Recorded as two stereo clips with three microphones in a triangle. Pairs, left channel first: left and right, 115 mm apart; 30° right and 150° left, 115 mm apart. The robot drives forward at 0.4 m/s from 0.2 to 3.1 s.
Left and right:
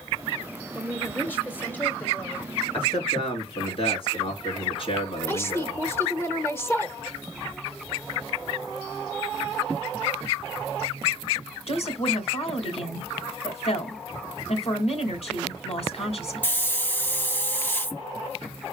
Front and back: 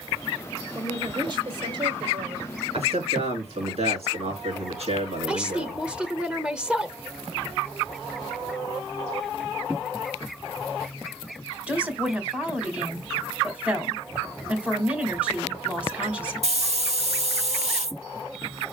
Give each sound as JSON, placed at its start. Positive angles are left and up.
{"t": 0.8, "sound": "a woman speaking", "azimuth_deg": 150, "distance_m": 1.4}
{"t": 2.7, "sound": "a man speaking", "azimuth_deg": 125, "distance_m": 3.5}
{"t": 5.3, "sound": "a woman speaking", "azimuth_deg": 85, "distance_m": 0.8}
{"t": 11.7, "sound": "a woman speaking", "azimuth_deg": 70, "distance_m": 2.0}
{"t": 16.4, "sound": "a hiss", "azimuth_deg": 160, "distance_m": 1.2}